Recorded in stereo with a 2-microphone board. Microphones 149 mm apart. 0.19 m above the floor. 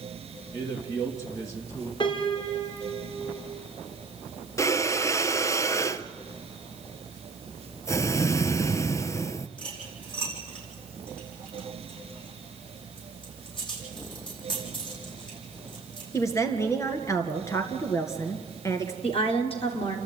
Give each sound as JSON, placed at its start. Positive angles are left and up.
{"t": 0.5, "sound": "a man speaking", "side_deg": 20, "distance_m": 3.5}
{"t": 2.0, "sound": "a piano", "side_deg": 30, "distance_m": 2.5}
{"t": 4.6, "sound": "breathing", "side_deg": 20, "distance_m": 0.7}
{"t": 9.6, "sound": "cutlery clinking", "side_deg": 35, "distance_m": 7.0}
{"t": 16.1, "sound": "a woman speaking", "side_deg": 20, "distance_m": 2.5}
{"t": 19.0, "sound": "a woman speaking", "side_deg": 40, "distance_m": 3.0}